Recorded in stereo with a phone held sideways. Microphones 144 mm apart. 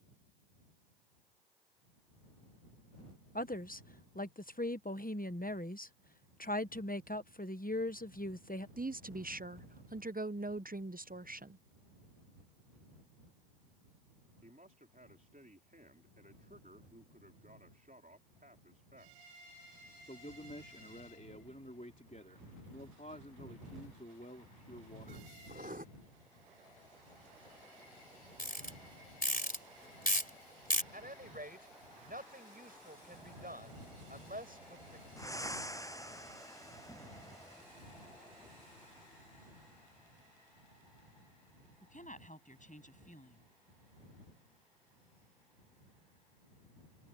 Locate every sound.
3.4 s a woman speaking: 80° left
8.8 s a woman speaking: 80° right
14.4 s a man speaking: 75° right (ahead or behind)
20.0 s a man speaking: 60° left (ahead or behind)
25.5 s writing: 85° right
28.4 s a rattle: 80° left
30.9 s a man speaking: 90° right
35.2 s breathing: 25° left (ahead or behind)
41.8 s a woman speaking: 60° left (ahead or behind)